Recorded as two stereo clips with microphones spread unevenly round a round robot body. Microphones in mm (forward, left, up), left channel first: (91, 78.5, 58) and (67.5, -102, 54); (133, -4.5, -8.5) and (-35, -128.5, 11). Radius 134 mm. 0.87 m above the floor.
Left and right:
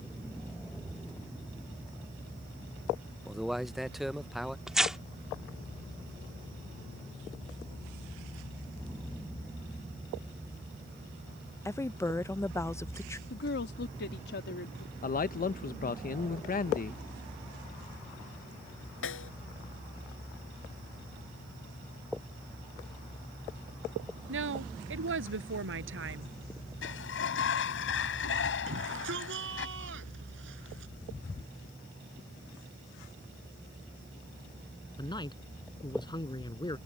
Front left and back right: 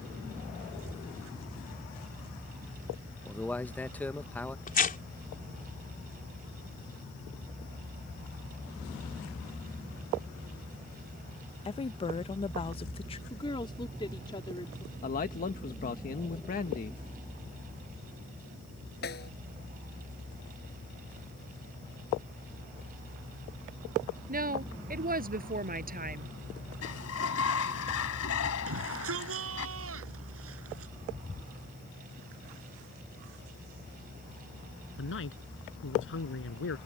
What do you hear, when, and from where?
3.2 s a man speaking: 15° right
4.7 s tearing paper: 10° right
11.7 s a woman speaking: 15° left
13.3 s a woman speaking: 110° left
15.0 s a man speaking: 70° left
19.0 s a snare drum: 95° left
24.3 s a woman speaking: 95° right
26.8 s a sliding door: 80° left
28.7 s a shout: 135° right
35.0 s a man speaking: 15° left